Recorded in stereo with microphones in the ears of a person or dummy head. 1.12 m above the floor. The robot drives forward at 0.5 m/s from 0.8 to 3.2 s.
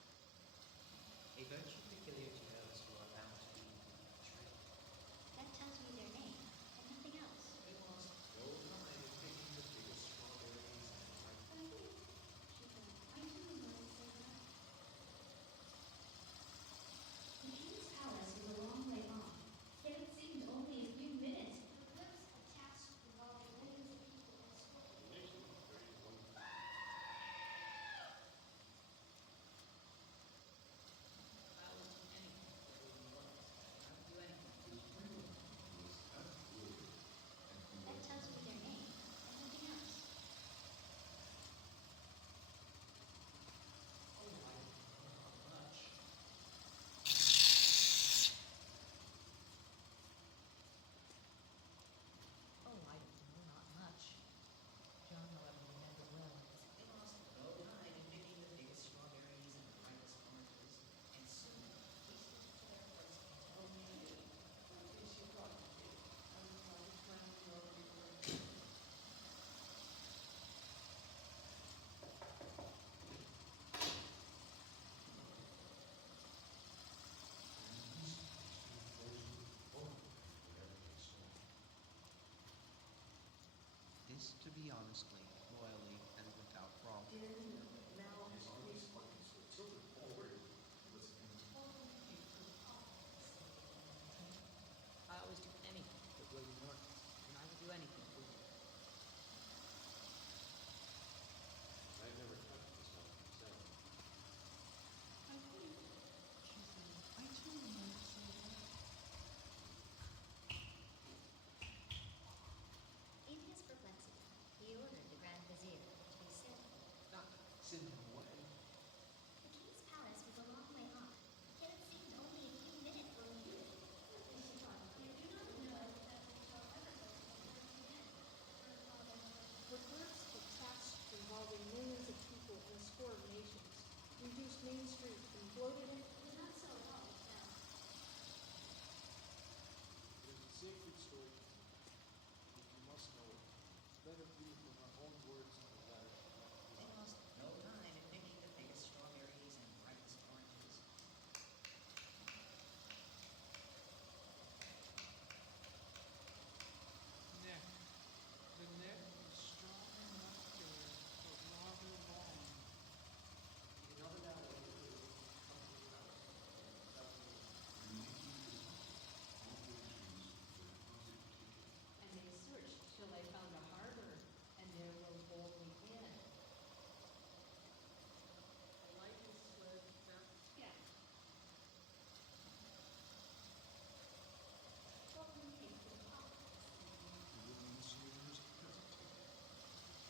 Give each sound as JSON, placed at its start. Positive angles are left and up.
{"t": 1.4, "sound": "a man speaking", "side_deg": -50, "distance_m": 0.9}
{"t": 5.4, "sound": "a woman speaking", "side_deg": -40, "distance_m": 1.3}
{"t": 7.6, "sound": "a man speaking", "side_deg": 40, "distance_m": 1.8}
{"t": 11.5, "sound": "a woman speaking", "side_deg": -45, "distance_m": 3.0}
{"t": 17.4, "sound": "a woman speaking", "side_deg": -75, "distance_m": 2.5}
{"t": 21.7, "sound": "a woman speaking", "side_deg": -85, "distance_m": 4.0}
{"t": 24.9, "sound": "a man speaking", "side_deg": -35, "distance_m": 2.5}
{"t": 26.4, "sound": "a scream", "side_deg": 5, "distance_m": 1.3}
{"t": 31.6, "sound": "a man speaking", "side_deg": 45, "distance_m": 1.8}
{"t": 34.6, "sound": "a man speaking", "side_deg": -15, "distance_m": 3.0}
{"t": 37.9, "sound": "a woman speaking", "side_deg": -60, "distance_m": 2.0}
{"t": 44.2, "sound": "a woman speaking", "side_deg": -80, "distance_m": 4.0}
{"t": 47.0, "sound": "tearing paper", "side_deg": 30, "distance_m": 0.5}
{"t": 52.6, "sound": "a woman speaking", "side_deg": 85, "distance_m": 0.6}
{"t": 56.8, "sound": "a man speaking", "side_deg": -80, "distance_m": 2.5}
{"t": 63.5, "sound": "a woman speaking", "side_deg": -65, "distance_m": 1.9}
{"t": 68.2, "sound": "a camera shutter", "side_deg": 35, "distance_m": 0.6}
{"t": 72.0, "sound": "knocking", "side_deg": -10, "distance_m": 1.7}
{"t": 77.5, "sound": "a man speaking", "side_deg": -55, "distance_m": 3.5}
{"t": 84.1, "sound": "a man speaking", "side_deg": -30, "distance_m": 0.5}
{"t": 86.9, "sound": "a man speaking", "side_deg": -10, "distance_m": 2.5}
{"t": 91.5, "sound": "a woman speaking", "side_deg": -80, "distance_m": 3.5}
{"t": 95.1, "sound": "a man speaking", "side_deg": 5, "distance_m": 0.6}
{"t": 102.0, "sound": "a man speaking", "side_deg": 20, "distance_m": 1.6}
{"t": 105.3, "sound": "a woman speaking", "side_deg": -45, "distance_m": 0.9}
{"t": 108.0, "sound": "a whoosh", "side_deg": -20, "distance_m": 2.0}
{"t": 113.3, "sound": "a woman speaking", "side_deg": 40, "distance_m": 0.9}
{"t": 117.1, "sound": "a man speaking", "side_deg": -20, "distance_m": 1.3}
{"t": 119.4, "sound": "a woman speaking", "side_deg": 65, "distance_m": 1.5}
{"t": 123.1, "sound": "a woman speaking", "side_deg": -55, "distance_m": 4.0}
{"t": 124.9, "sound": "a woman speaking", "side_deg": 0, "distance_m": 3.5}
{"t": 129.7, "sound": "a woman speaking", "side_deg": 20, "distance_m": 0.5}
{"t": 136.2, "sound": "a woman speaking", "side_deg": -50, "distance_m": 2.5}
{"t": 140.2, "sound": "a man speaking", "side_deg": 25, "distance_m": 1.0}
{"t": 146.8, "sound": "a man speaking", "side_deg": -80, "distance_m": 1.5}
{"t": 151.0, "sound": "a clap", "side_deg": -60, "distance_m": 1.3}
{"t": 157.3, "sound": "a woman speaking", "side_deg": -40, "distance_m": 0.8}
{"t": 163.8, "sound": "a man speaking", "side_deg": -40, "distance_m": 2.0}
{"t": 167.7, "sound": "a man speaking", "side_deg": -40, "distance_m": 2.0}
{"t": 172.0, "sound": "a woman speaking", "side_deg": 20, "distance_m": 2.0}
{"t": 178.8, "sound": "a woman speaking", "side_deg": -65, "distance_m": 1.3}
{"t": 180.3, "sound": "a woman speaking", "side_deg": -50, "distance_m": 0.8}
{"t": 185.1, "sound": "a woman speaking", "side_deg": -40, "distance_m": 2.5}
{"t": 187.3, "sound": "a man speaking", "side_deg": 65, "distance_m": 1.0}